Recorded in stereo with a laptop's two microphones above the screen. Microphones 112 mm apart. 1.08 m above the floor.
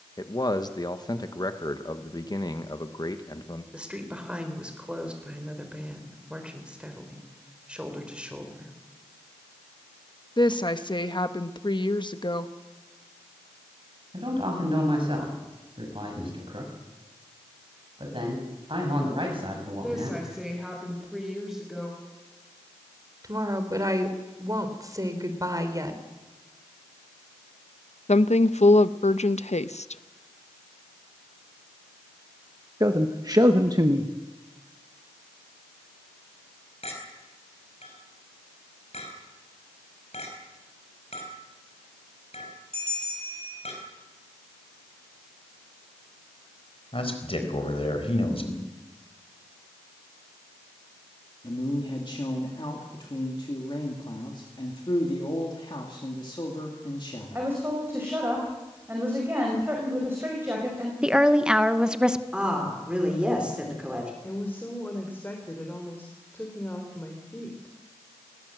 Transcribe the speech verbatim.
It was the authentic record of the beginning of a great and momentous... The street behind was closed by another band, marching steadily, shoulder to shoulder. This, I say, happened three years ago. I don't often know myself, replied Mister Crook. But then, I'm on the right side of the wall. This, now. I say, happened three years ago. Tomorrow, but I won't say goodbye yet. Something full of urgent haste. Show them, show them to me. Ask Dick over there, he knows him. The moon had shone out between two rain clouds and threw the old house into silver and shadow. I was told to shut up and was again threatened with a straitjacket and... The early hour was resp... Ah, really, yes, said the coadjutor. It was so unexpected it almost took me off my feet.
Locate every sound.
0.2 s a man speaking: 35° left (ahead or behind), 1.0 m
3.7 s a woman speaking: 10° right (ahead or behind), 4.5 m
10.4 s a woman speaking: 40° left (ahead or behind), 1.0 m
14.1 s a man speaking: 50° right (ahead or behind), 7.5 m
19.8 s a woman speaking: 5° right (ahead or behind), 4.5 m
23.2 s a woman speaking: 30° right (ahead or behind), 3.5 m
28.1 s a woman speaking: 80° left, 0.7 m
32.8 s a man speaking: 35° right (ahead or behind), 0.9 m
36.8 s a clink: 70° left (ahead or behind), 5.5 m
42.7 s a bell: 55° right (ahead or behind), 6.5 m
46.9 s a man speaking: 55° left (ahead or behind), 4.5 m
51.4 s a man speaking: 45° left (ahead or behind), 2.5 m
57.4 s a woman speaking: 20° right (ahead or behind), 5.5 m
61.0 s a woman speaking: 10° right (ahead or behind), 0.9 m
62.3 s a woman speaking: 10° right (ahead or behind), 3.5 m
64.2 s a woman speaking: 20° left (ahead or behind), 3.5 m